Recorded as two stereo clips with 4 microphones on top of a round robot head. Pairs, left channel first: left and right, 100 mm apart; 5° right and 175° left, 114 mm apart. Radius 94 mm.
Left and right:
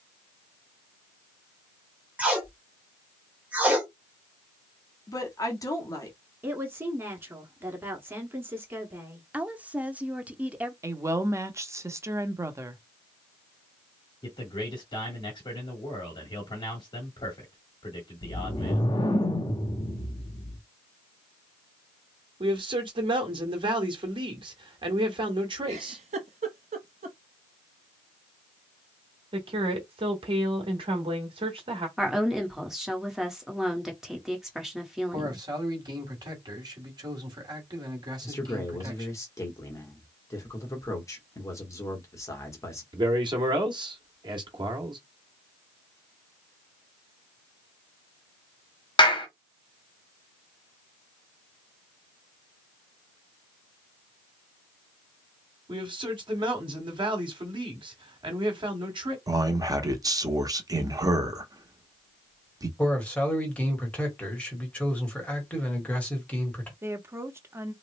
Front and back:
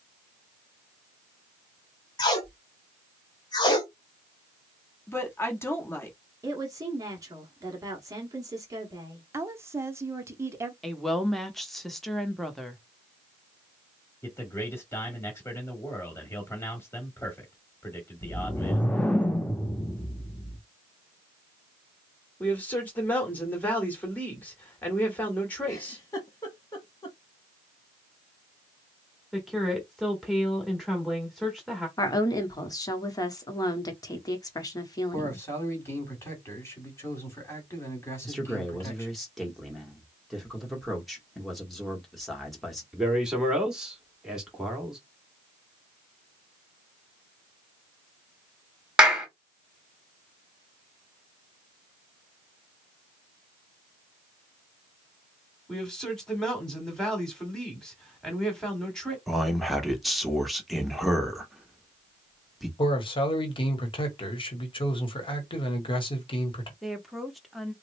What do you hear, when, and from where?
2.2 s tape being pulled: 20° right, 1.2 m
5.1 s a woman speaking: 55° left, 1.3 m
6.4 s a woman speaking: 145° right, 1.6 m
9.3 s a woman speaking: 150° right, 0.8 m
10.8 s a woman speaking: 90° right, 0.8 m
14.2 s a man speaking: 60° left, 1.6 m
18.2 s a whoosh: 70° left, 0.7 m
22.4 s a man speaking: 80° right, 1.4 m
25.7 s a giggle: 70° right, 0.7 m
29.3 s a woman speaking: 95° right, 1.3 m
32.0 s a woman speaking: 5° right, 0.9 m
35.1 s a man speaking: 65° right, 1.7 m
38.2 s a man speaking: 90° left, 1.2 m
42.9 s a man speaking: 100° right, 1.2 m
49.0 s a clap: 95° left, 1.4 m
55.7 s a man speaking: 85° right, 1.7 m
59.3 s a man speaking: 95° right, 0.8 m
62.8 s a man speaking: 15° left, 1.3 m
66.8 s a woman speaking: 95° right, 0.8 m